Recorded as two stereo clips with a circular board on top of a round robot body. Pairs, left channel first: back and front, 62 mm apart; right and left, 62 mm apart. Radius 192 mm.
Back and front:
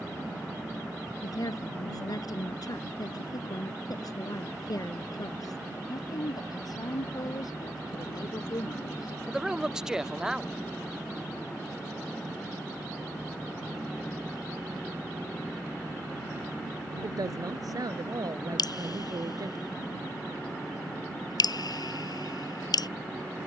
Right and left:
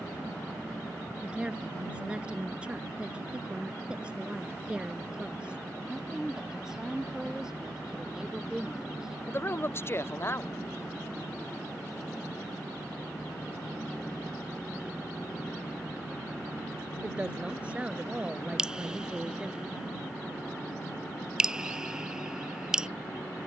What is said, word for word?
Be careful when selecting your truck as quick one fits the light very close. Nothing but the signpost and the labels remain. The room looks cheerful now. It does not sound at all like my usual assembly.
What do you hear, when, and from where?
1.2 s a woman speaking: 165° left
5.9 s a woman speaking: 170° left
9.3 s a man speaking: 75° right
17.0 s a woman speaking: 15° left
18.6 s dripping: 170° left